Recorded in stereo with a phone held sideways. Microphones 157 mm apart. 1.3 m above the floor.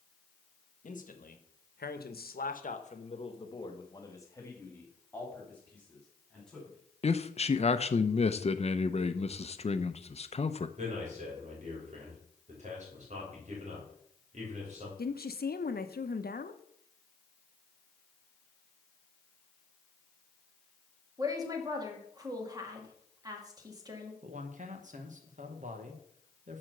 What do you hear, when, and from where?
0.8 s a man speaking: 55° left (ahead or behind), 1.6 m; by 6.8 s 5° left (ahead or behind), 4 m
7.0 s a man speaking: 40° left (ahead or behind), 0.7 m
10.8 s a man speaking: 50° right (ahead or behind), 3 m
15.0 s a woman speaking: 85° left, 0.9 m
21.2 s a woman speaking: 25° right (ahead or behind), 2 m
24.2 s a man speaking: 55° right (ahead or behind), 1.7 m